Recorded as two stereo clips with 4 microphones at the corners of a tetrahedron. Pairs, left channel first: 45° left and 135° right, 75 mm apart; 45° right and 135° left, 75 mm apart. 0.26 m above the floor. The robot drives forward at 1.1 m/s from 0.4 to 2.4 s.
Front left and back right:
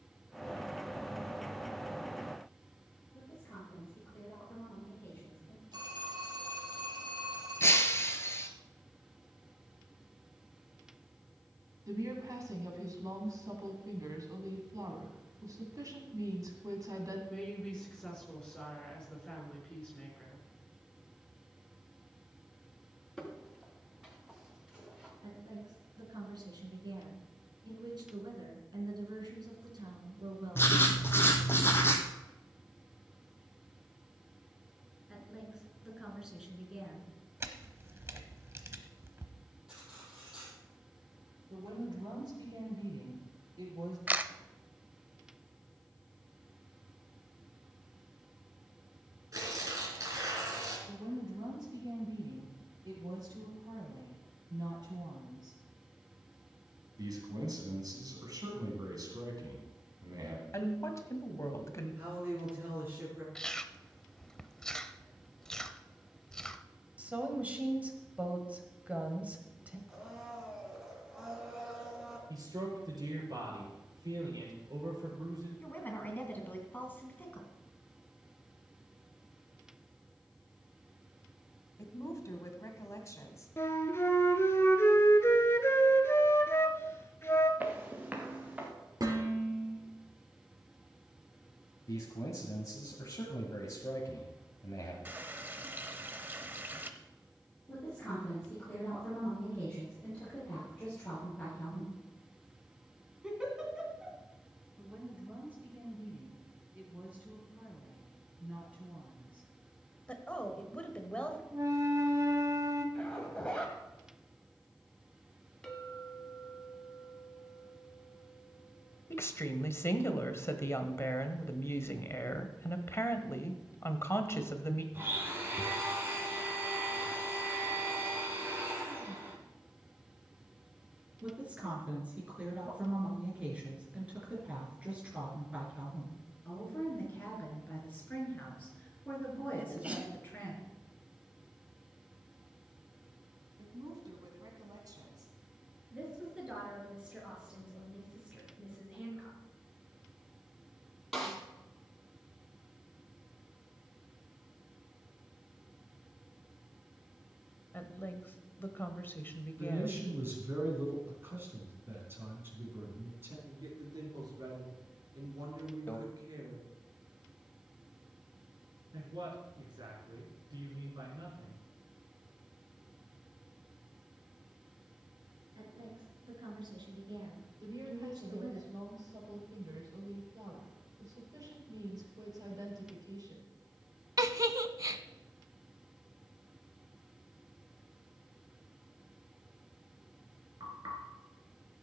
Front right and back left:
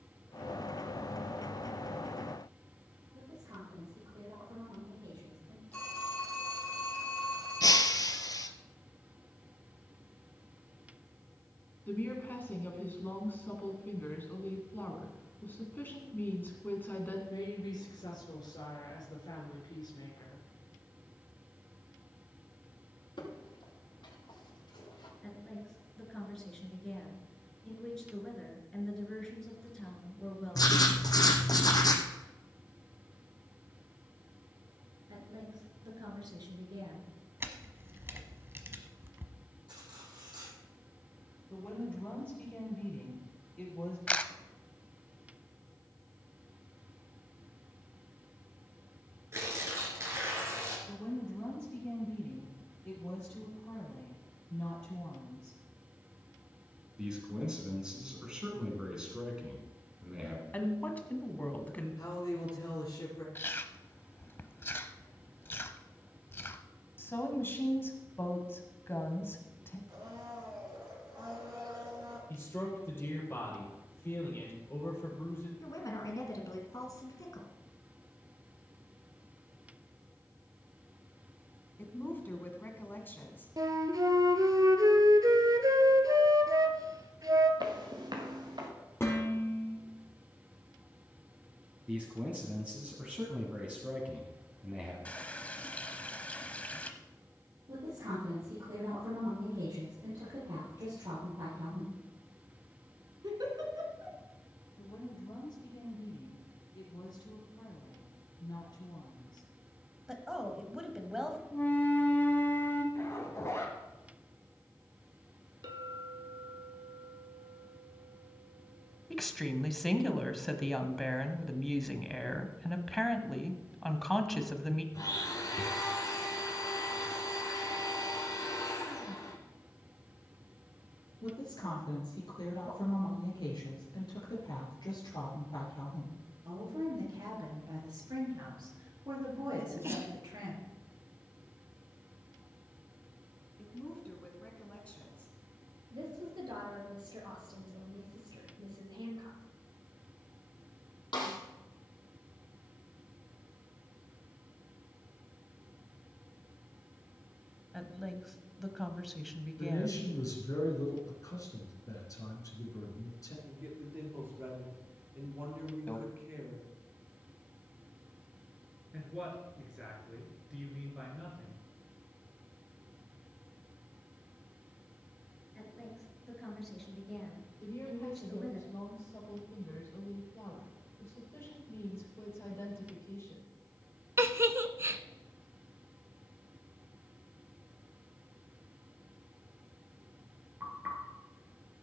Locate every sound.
3.1 s a woman speaking: 105° left, 6.5 m
5.7 s a phone ringing: 115° right, 4.5 m
7.6 s breaking glass: 10° right, 1.0 m
11.9 s a woman speaking: 105° right, 2.5 m
17.3 s a woman speaking: 35° right, 4 m
23.2 s footsteps: 40° right, 4 m; by 25.1 s 55° right, 4.5 m
25.2 s a woman speaking: 130° right, 3.5 m
30.6 s writing: 15° right, 1.6 m
35.1 s a woman speaking: 145° left, 3.5 m
37.4 s a camera shutter: straight behind, 1.0 m
39.7 s cutlery clinking: 145° left, 6 m
41.5 s a woman speaking: 120° right, 6 m
44.1 s a camera shutter: 95° right, 0.5 m
49.3 s tearing paper: 175° right, 3.5 m
50.9 s a woman speaking: 110° right, 5 m
57.0 s a man speaking: 150° right, 3 m
60.5 s a woman speaking: 15° left, 1.5 m
62.0 s a man speaking: 75° right, 4 m
63.4 s chewing: 30° right, 0.6 m
67.0 s a woman speaking: 80° right, 1.6 m
69.9 s a blender: 140° left, 3 m
72.3 s a man speaking: 105° right, 6 m
75.6 s a woman speaking: 20° right, 2.5 m
81.8 s a woman speaking: 10° left, 2 m
83.6 s a flute: 100° left, 0.9 m
87.6 s footsteps: 160° left, 2 m; by 88.7 s 155° left, 3.5 m
89.0 s dishes clattering: 105° right, 4 m
91.9 s a man speaking: 70° left, 1.5 m
95.0 s a running tap: 100° right, 0.9 m
97.7 s a woman speaking: 120° left, 6.5 m
103.2 s a giggle: 145° left, 2.5 m
104.8 s a woman speaking: 60° right, 4 m
110.1 s a woman speaking: 70° left, 1.3 m
111.5 s a flute: 105° right, 1.1 m
113.0 s a zipper: 25° right, 2 m
115.6 s a clink: 125° left, 1.2 m
119.1 s a woman speaking: 40° left, 1.0 m
124.9 s a blender: 80° right, 2.5 m
131.2 s a woman speaking: 65° right, 3.5 m
136.4 s a woman speaking: 110° left, 5 m
139.6 s a sneeze: 160° left, 1.5 m
143.6 s a woman speaking: 115° right, 3 m
145.9 s a woman speaking: 145° left, 5 m
151.1 s a snare drum: 45° right, 4 m
157.7 s a woman speaking: 50° left, 0.9 m
159.6 s a man speaking: 80° right, 3.5 m
163.4 s a man speaking: 165° right, 4.5 m
165.9 s a microwave: 5° left, 1.3 m
168.9 s a man speaking: 145° right, 3 m
175.6 s a woman speaking: 135° right, 4 m
177.6 s a woman speaking: 105° right, 6 m
184.2 s a giggle: 175° right, 0.6 m
190.6 s knocking: 165° right, 3.5 m